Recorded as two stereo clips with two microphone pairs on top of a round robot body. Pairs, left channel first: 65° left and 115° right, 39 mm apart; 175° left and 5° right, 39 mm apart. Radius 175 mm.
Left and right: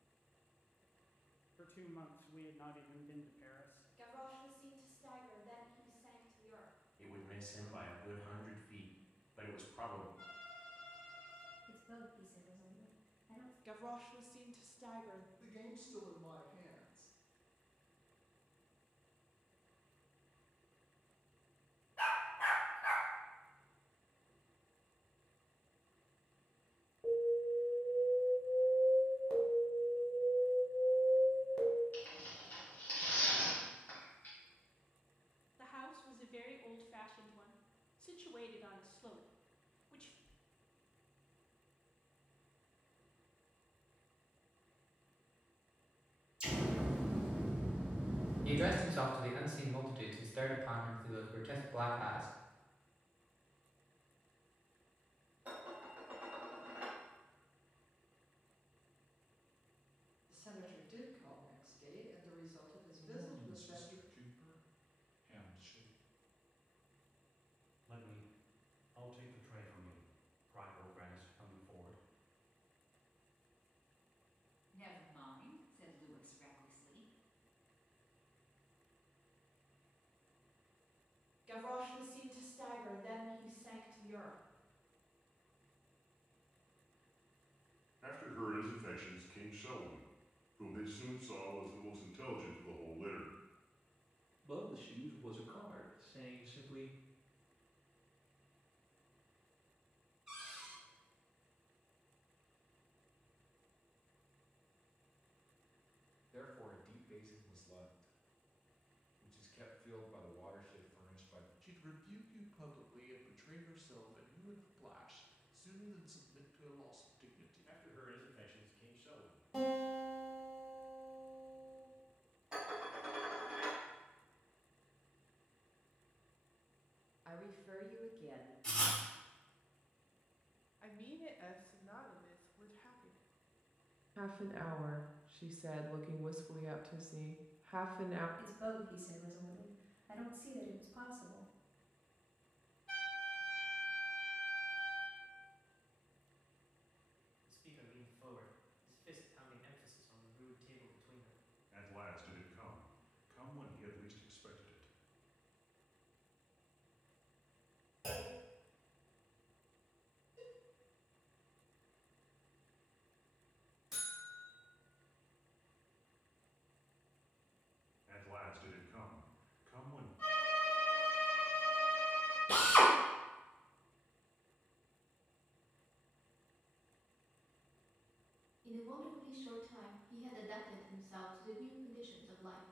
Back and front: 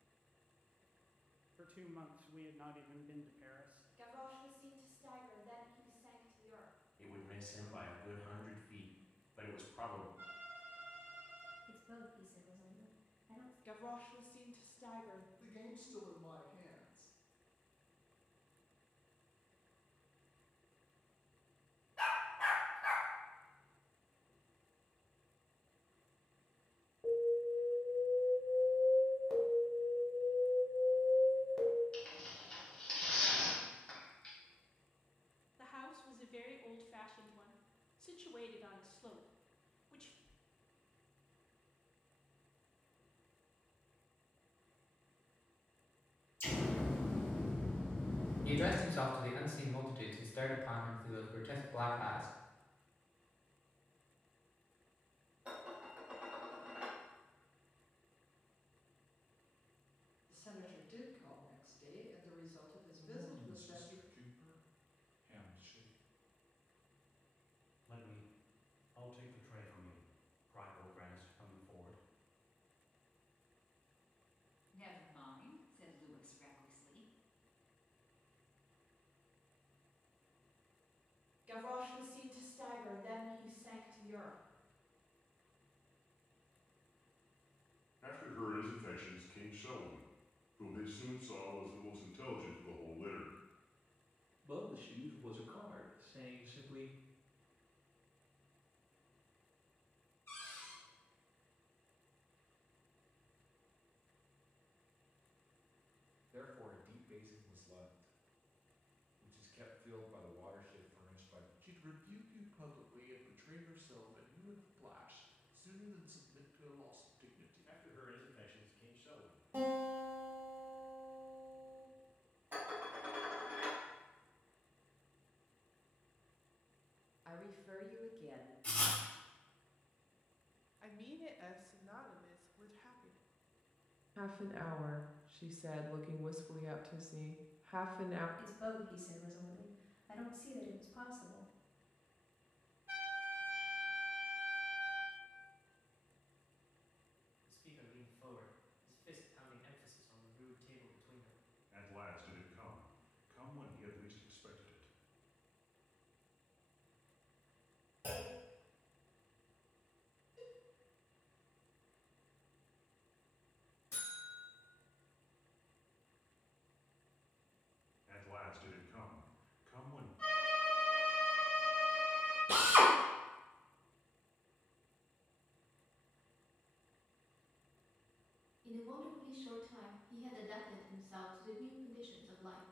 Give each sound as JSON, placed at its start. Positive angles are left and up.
{"t": 1.6, "sound": "a man speaking", "azimuth_deg": 45, "distance_m": 0.5}
{"t": 4.0, "sound": "a woman speaking", "azimuth_deg": -25, "distance_m": 1.9}
{"t": 7.0, "sound": "a man speaking", "azimuth_deg": 120, "distance_m": 1.2}
{"t": 10.2, "sound": "a violin", "azimuth_deg": -5, "distance_m": 1.1}
{"t": 11.7, "sound": "a woman speaking", "azimuth_deg": 15, "distance_m": 1.0}
{"t": 13.7, "sound": "a woman speaking", "azimuth_deg": 160, "distance_m": 0.8}
{"t": 15.4, "sound": "a woman speaking", "azimuth_deg": 135, "distance_m": 1.4}
{"t": 22.0, "sound": "a dog barking", "azimuth_deg": 115, "distance_m": 0.8}
{"t": 27.0, "sound": "an alarm", "azimuth_deg": 120, "distance_m": 1.4}
{"t": 31.9, "sound": "tearing paper", "azimuth_deg": 110, "distance_m": 0.9}
{"t": 35.6, "sound": "a woman speaking", "azimuth_deg": 115, "distance_m": 0.8}
{"t": 40.2, "sound": "a whoosh", "azimuth_deg": 140, "distance_m": 1.7}
{"t": 46.4, "sound": "an explosion", "azimuth_deg": 175, "distance_m": 1.5}
{"t": 48.5, "sound": "a man speaking", "azimuth_deg": 175, "distance_m": 1.6}
{"t": 55.5, "sound": "dishes clattering", "azimuth_deg": -65, "distance_m": 0.7}
{"t": 60.3, "sound": "a woman speaking", "azimuth_deg": 165, "distance_m": 1.8}
{"t": 63.0, "sound": "a man speaking", "azimuth_deg": -25, "distance_m": 1.0}
{"t": 67.9, "sound": "a man speaking", "azimuth_deg": -175, "distance_m": 1.6}
{"t": 74.7, "sound": "a woman speaking", "azimuth_deg": 120, "distance_m": 1.4}
{"t": 81.5, "sound": "a woman speaking", "azimuth_deg": -50, "distance_m": 2.0}
{"t": 88.0, "sound": "a man speaking", "azimuth_deg": 155, "distance_m": 1.7}
{"t": 94.4, "sound": "a man speaking", "azimuth_deg": -40, "distance_m": 1.5}
{"t": 100.3, "sound": "a cupboard door", "azimuth_deg": 165, "distance_m": 1.7}
{"t": 106.3, "sound": "a man speaking", "azimuth_deg": -15, "distance_m": 1.2}
{"t": 111.6, "sound": "a woman speaking", "azimuth_deg": -30, "distance_m": 0.8}
{"t": 117.7, "sound": "a man speaking", "azimuth_deg": 140, "distance_m": 1.4}
{"t": 119.5, "sound": "a guitar", "azimuth_deg": -20, "distance_m": 0.9}
{"t": 122.5, "sound": "dishes clattering", "azimuth_deg": -45, "distance_m": 1.1}
{"t": 127.2, "sound": "a woman speaking", "azimuth_deg": -70, "distance_m": 0.8}
{"t": 128.6, "sound": "writing", "azimuth_deg": 130, "distance_m": 1.5}
{"t": 130.8, "sound": "a woman speaking", "azimuth_deg": 80, "distance_m": 0.6}
{"t": 134.2, "sound": "a woman speaking", "azimuth_deg": -65, "distance_m": 0.6}
{"t": 138.4, "sound": "a woman speaking", "azimuth_deg": -130, "distance_m": 1.3}
{"t": 142.9, "sound": "a trumpet", "azimuth_deg": -20, "distance_m": 1.9}
{"t": 147.5, "sound": "a man speaking", "azimuth_deg": 175, "distance_m": 1.7}
{"t": 151.7, "sound": "a man speaking", "azimuth_deg": -40, "distance_m": 1.0}
{"t": 158.0, "sound": "a clunk", "azimuth_deg": -35, "distance_m": 1.9}
{"t": 160.4, "sound": "a cowbell", "azimuth_deg": -90, "distance_m": 0.7}
{"t": 163.9, "sound": "a buzzer", "azimuth_deg": 160, "distance_m": 1.1}
{"t": 168.1, "sound": "a man speaking", "azimuth_deg": -130, "distance_m": 1.1}
{"t": 170.2, "sound": "a violin", "azimuth_deg": 115, "distance_m": 1.2}
{"t": 172.5, "sound": "a drill", "azimuth_deg": 15, "distance_m": 0.7}
{"t": 178.6, "sound": "a woman speaking", "azimuth_deg": -75, "distance_m": 1.6}